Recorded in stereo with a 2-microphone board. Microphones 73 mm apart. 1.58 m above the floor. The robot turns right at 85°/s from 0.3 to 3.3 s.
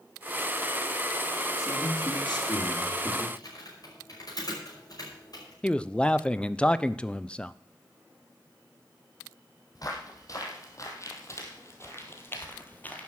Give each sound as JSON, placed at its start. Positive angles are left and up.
{"t": 1.6, "sound": "a man speaking", "azimuth_deg": 40, "distance_m": 3.5}
{"t": 3.4, "sound": "typing on a keyboard", "side_deg": 55, "distance_m": 5.5}
{"t": 5.6, "sound": "a man speaking", "side_deg": 15, "distance_m": 0.6}
{"t": 9.8, "sound": "footsteps", "side_deg": 50, "distance_m": 3.0}